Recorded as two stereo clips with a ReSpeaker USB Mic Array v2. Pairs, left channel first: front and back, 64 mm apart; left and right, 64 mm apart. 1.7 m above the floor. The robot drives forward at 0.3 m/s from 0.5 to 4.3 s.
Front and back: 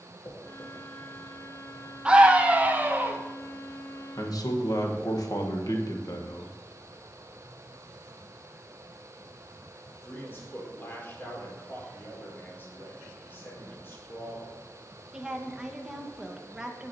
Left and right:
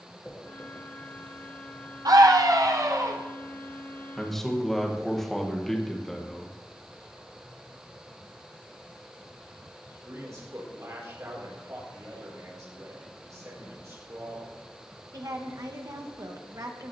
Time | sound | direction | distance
0.2 | a dropped coin | 5° left | 2.5 m
2.0 | a scream | 105° right | 0.9 m
4.2 | a man speaking | 5° left | 1.5 m
10.1 | a man speaking | 55° right | 4.5 m
15.1 | a woman speaking | 105° right | 1.3 m